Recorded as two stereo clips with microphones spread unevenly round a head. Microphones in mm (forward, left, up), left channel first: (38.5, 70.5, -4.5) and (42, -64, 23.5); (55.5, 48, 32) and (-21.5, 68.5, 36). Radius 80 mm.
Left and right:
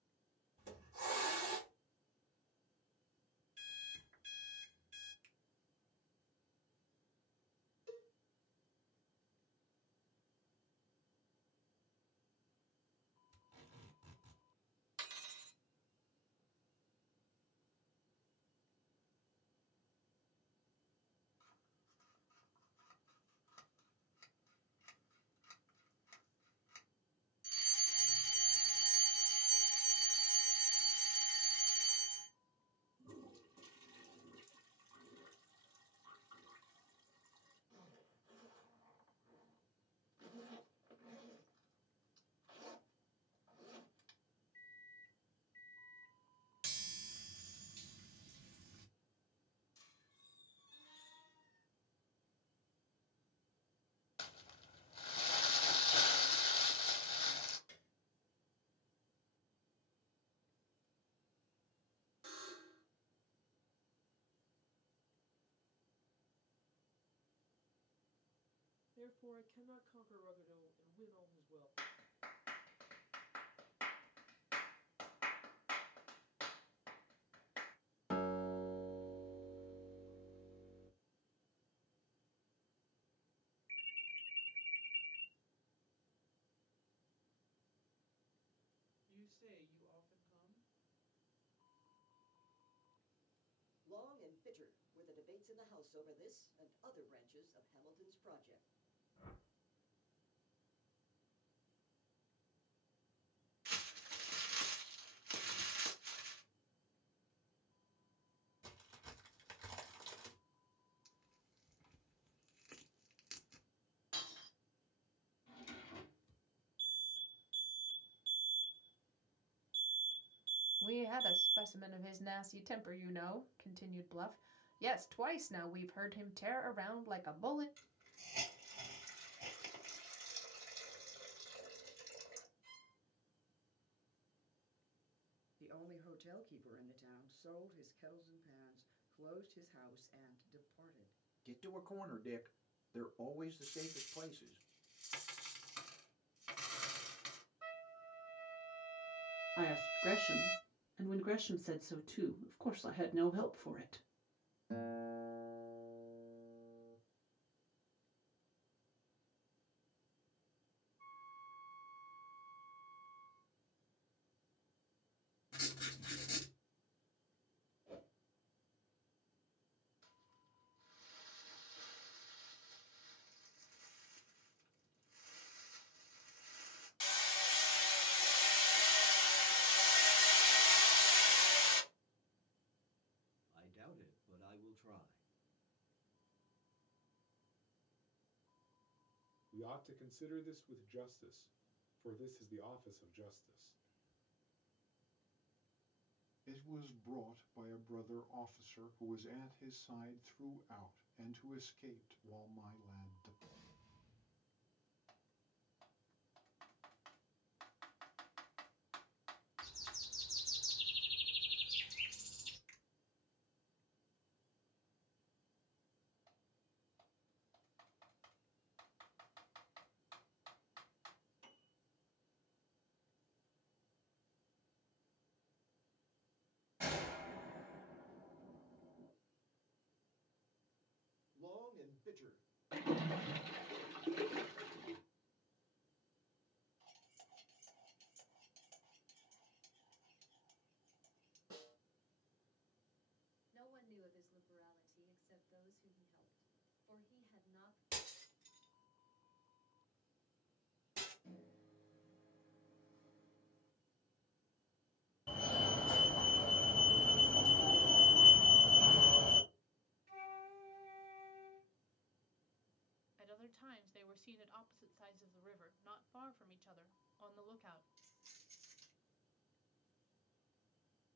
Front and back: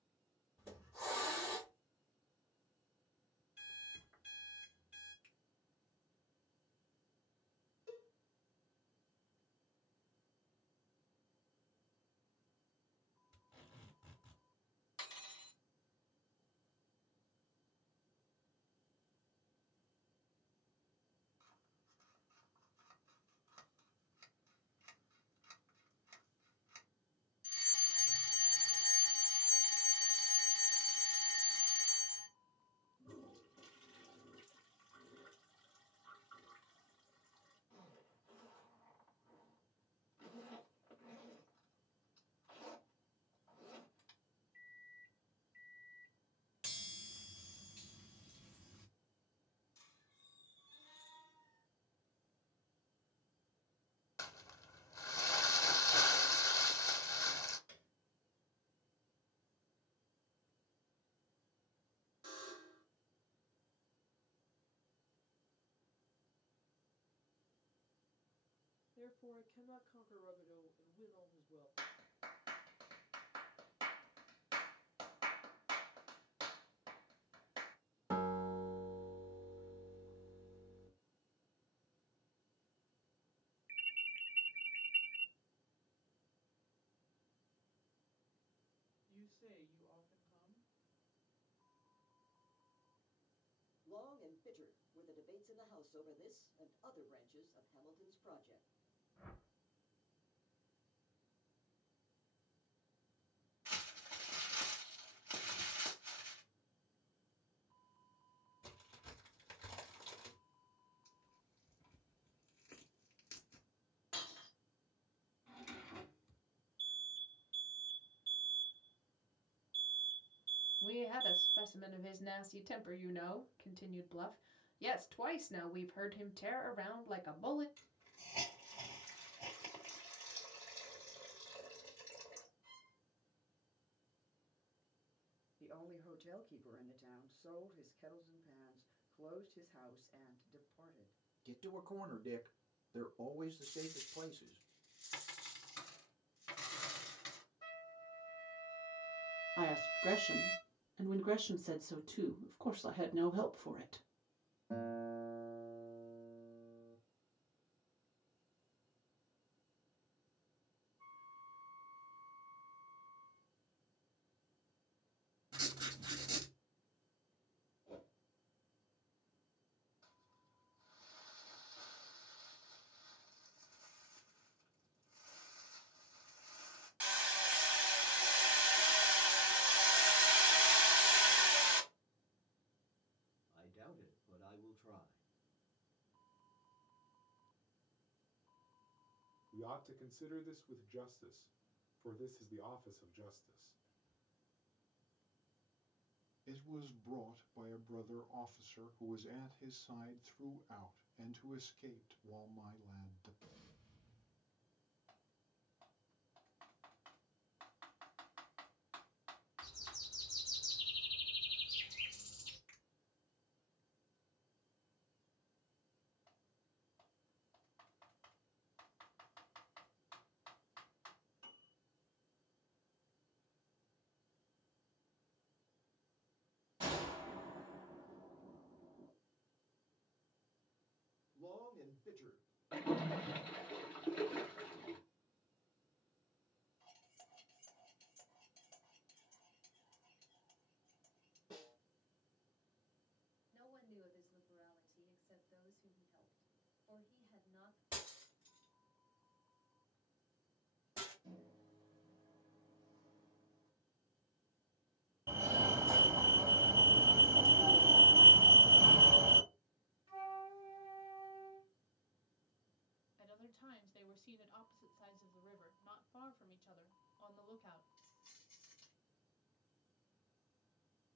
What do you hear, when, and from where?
0.6 s a hiss: 115° right, 1.6 m
3.6 s an alarm clock: 115° right, 1.4 m
5.2 s a finger snap: 100° right, 0.8 m
7.9 s a cowbell: 125° right, 1.4 m
13.3 s tape being pulled: 115° right, 2.0 m
15.0 s cutlery clinking: 65° right, 0.8 m
21.4 s scissors: 170° left, 0.9 m
27.4 s a fire alarm: 120° right, 1.6 m
33.0 s a toilet flushing: 70° right, 1.9 m
37.7 s a zipper: 80° right, 1.4 m
44.5 s a microwave: 155° left, 0.6 m
46.6 s a chime: 105° right, 0.6 m
49.8 s a squeak: 25° left, 0.6 m
54.2 s crumpling: 40° left, 0.6 m
57.7 s a piano: 170° left, 0.9 m
62.2 s a buzzer: 150° right, 0.7 m
69.0 s a man speaking: 55° right, 1.0 m
71.8 s a clap: straight behind, 1.0 m
78.1 s a guitar: 165° right, 0.9 m
83.7 s an alarm: 105° left, 0.7 m
89.1 s a woman speaking: 85° right, 1.1 m
93.8 s a man speaking: 75° right, 1.1 m
99.2 s a whoosh: 65° left, 0.7 m
103.7 s crumpling: 120° right, 0.9 m
108.6 s a crack: 65° right, 1.3 m
111.0 s tearing paper: 40° right, 0.5 m
114.1 s breaking glass: 105° right, 1.4 m
115.5 s a drawer: 90° left, 1.1 m
116.8 s an alarm: 90° right, 1.0 m
120.8 s a woman speaking: 35° right, 0.7 m
127.8 s a hiss: 120° right, 1.5 m
132.6 s a violin: 110° right, 0.6 m
135.6 s a woman speaking: 105° right, 0.8 m
141.4 s a man speaking: 175° right, 0.6 m
143.6 s a dropped coin: 45° right, 1.4 m
147.6 s a trumpet: 35° right, 1.1 m
149.6 s a woman speaking: 165° right, 0.6 m
154.7 s a guitar: 120° right, 0.9 m
161.0 s a flute: 95° right, 1.1 m
165.5 s writing: 160° left, 0.8 m
167.9 s a whoosh: 40° right, 0.8 m
170.0 s crumpling: 125° right, 0.9 m
177.0 s hammering: 130° left, 1.0 m
183.5 s a man speaking: 95° right, 0.7 m
189.5 s a man speaking: 120° right, 1.0 m
193.8 s whispering: 65° right, 1.1 m
196.5 s a man speaking: 165° right, 0.7 m
203.4 s an explosion: 95° right, 1.5 m
205.1 s typing on a keyboard: 145° right, 0.7 m
209.6 s a bird: 35° right, 1.1 m
212.7 s a finger snap: 115° right, 1.5 m
216.3 s typing on a keyboard: 100° right, 1.7 m
221.4 s a piano: 135° right, 1.5 m
226.8 s a gunshot: 155° right, 1.3 m
231.3 s a man speaking: 100° right, 1.2 m
232.7 s a splash: 90° right, 0.7 m
236.8 s cutlery clinking: 80° right, 1.4 m
241.5 s a snare drum: 65° right, 1.8 m
243.5 s a woman speaking: 115° right, 1.6 m
247.9 s breaking glass: 120° right, 1.7 m
251.2 s a microwave: straight behind, 1.0 m
255.3 s a fire alarm: 155° left, 1.0 m
260.1 s a flute: 135° right, 0.7 m
263.2 s a woman speaking: 20° right, 0.6 m
268.0 s keys jangling: 70° right, 0.9 m